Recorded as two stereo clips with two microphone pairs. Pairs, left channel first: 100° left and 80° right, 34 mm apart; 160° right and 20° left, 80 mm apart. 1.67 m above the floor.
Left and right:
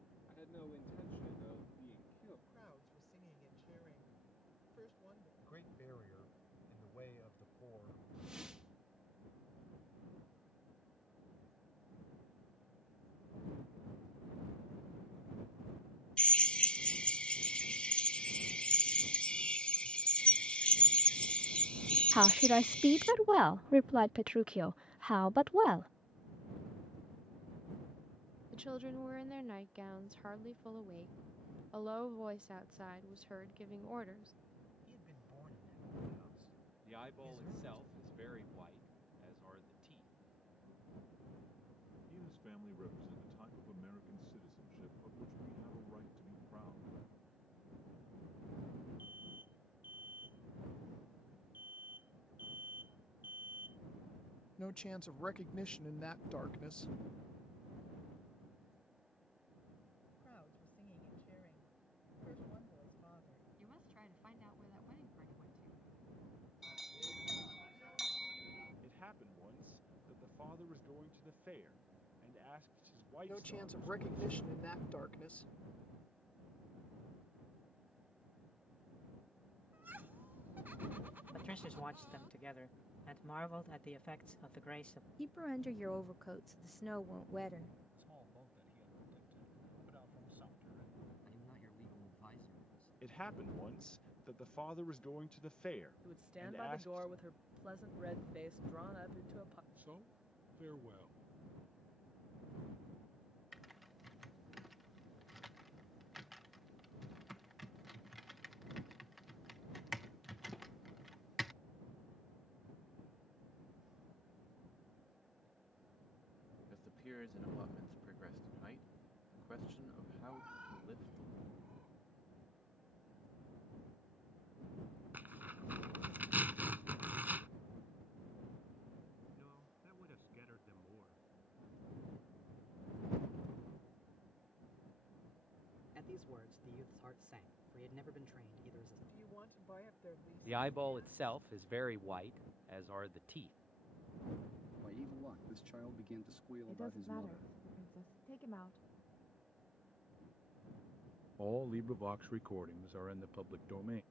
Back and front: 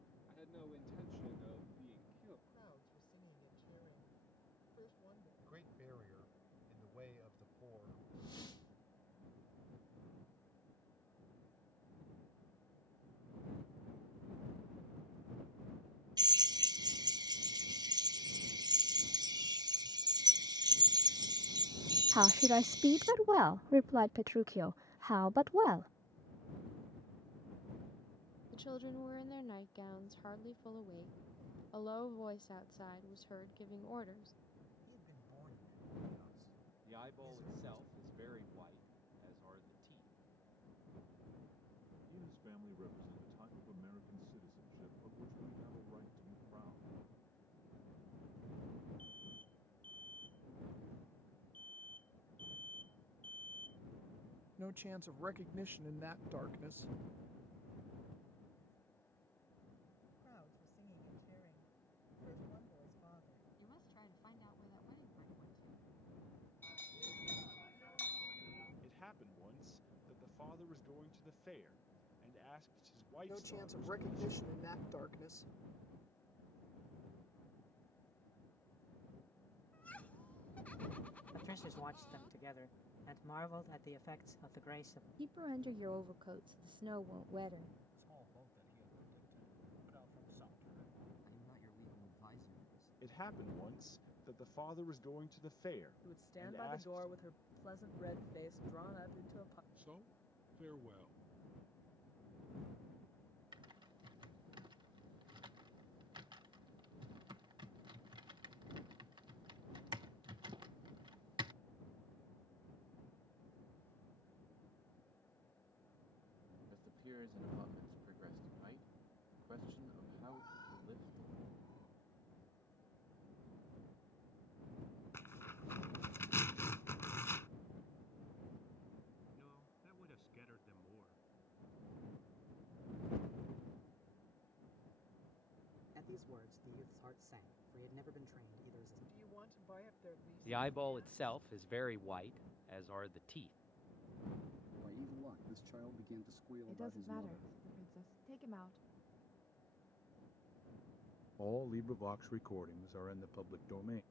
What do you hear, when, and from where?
0.3 s a man speaking: 130° left; by 2.4 s 90° left
2.5 s a woman speaking: 170° right
5.4 s a man speaking: 95° left
8.1 s a whoosh: 140° right
16.2 s a drill: 50° left
22.1 s a woman speaking: 20° right
28.5 s a woman speaking: 135° right
34.9 s a man speaking: 20° right
36.9 s a man speaking: 10° right
42.1 s a man speaking: 5° right
49.0 s an alarm: 90° right
54.6 s a woman speaking: 65° left
60.2 s a woman speaking: 150° left
63.6 s a woman speaking: 130° right
66.6 s a bell: 140° right
68.8 s a man speaking: 65° right
73.3 s a woman speaking: 155° left
79.7 s laughter: 90° right
81.3 s a man speaking: 160° left
85.2 s a woman speaking: 15° left
87.9 s a man speaking: 40° right
91.2 s a man speaking: 155° left
93.0 s a man speaking: 170° left
96.0 s a woman speaking: 125° right
99.7 s a man speaking: 50° right
103.5 s typing on a keyboard: 15° left
110.5 s a thud: 20° left
116.7 s a man speaking: 20° left
120.3 s a cat meowing: 130° right
125.1 s tearing paper: 100° right
129.4 s a man speaking: 65° right
135.9 s a man speaking: 20° right
139.1 s a woman speaking: 130° left
140.4 s a man speaking: 90° right
144.8 s a man speaking: 15° right
146.7 s a woman speaking: 115° left
151.4 s a man speaking: 115° right